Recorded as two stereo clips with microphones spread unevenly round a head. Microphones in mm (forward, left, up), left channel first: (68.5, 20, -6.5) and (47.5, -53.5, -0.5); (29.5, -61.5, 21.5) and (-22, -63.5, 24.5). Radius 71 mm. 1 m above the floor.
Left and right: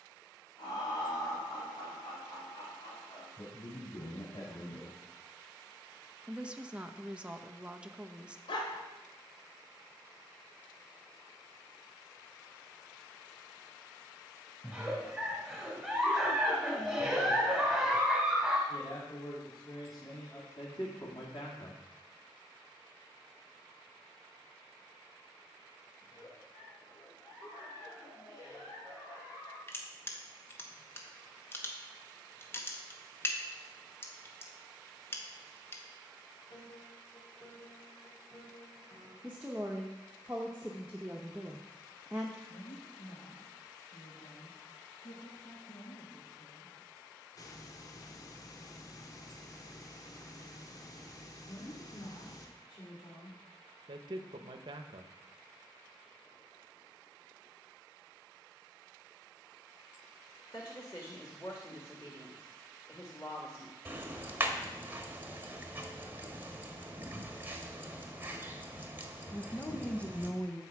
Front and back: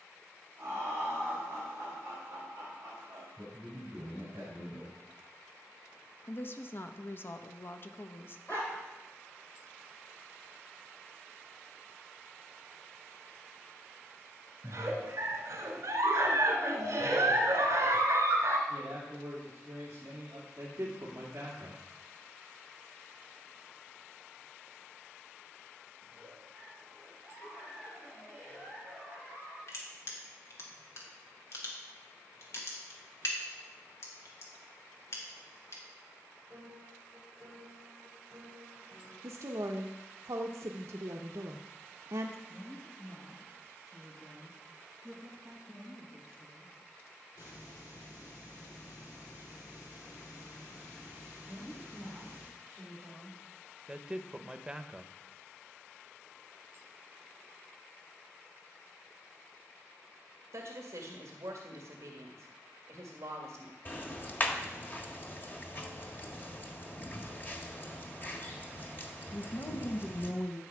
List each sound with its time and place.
0.6 s laughter: 105° left, 5.5 m; by 3.3 s 125° left, 5 m
3.4 s a man speaking: 130° left, 5 m
6.3 s a woman speaking: 30° right, 1.0 m
8.5 s a dog barking: 80° left, 1.7 m
14.6 s a giggle: 170° left, 1.4 m
18.7 s a man speaking: 135° left, 2.5 m
20.6 s a man speaking: 120° left, 2 m
26.0 s a giggle: 95° left, 6 m
29.7 s crushing: 25° left, 1.7 m
36.5 s a piano: 110° left, 6 m
39.2 s a woman speaking: 175° left, 0.7 m
42.5 s a woman speaking: 95° left, 1.9 m
47.4 s a hiss: 40° left, 1.5 m
51.5 s a woman speaking: 125° left, 3 m
53.9 s a man speaking: 105° right, 0.9 m
60.5 s a woman speaking: 140° left, 1.7 m
63.9 s ticking: 45° right, 1.5 m
69.3 s a woman speaking: 10° left, 1.0 m